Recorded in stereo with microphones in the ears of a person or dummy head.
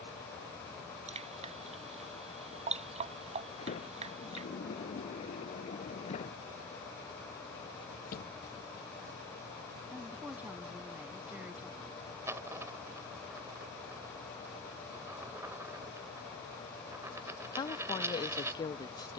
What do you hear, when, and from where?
1.1 s dripping: 35° right (ahead or behind)
3.6 s a sliding door: 40° left (ahead or behind)
8.1 s a thud: 50° left (ahead or behind)
9.9 s a woman speaking: 10° right (ahead or behind)
12.3 s a dropped coin: 15° right (ahead or behind)
17.5 s a woman speaking: 25° left (ahead or behind)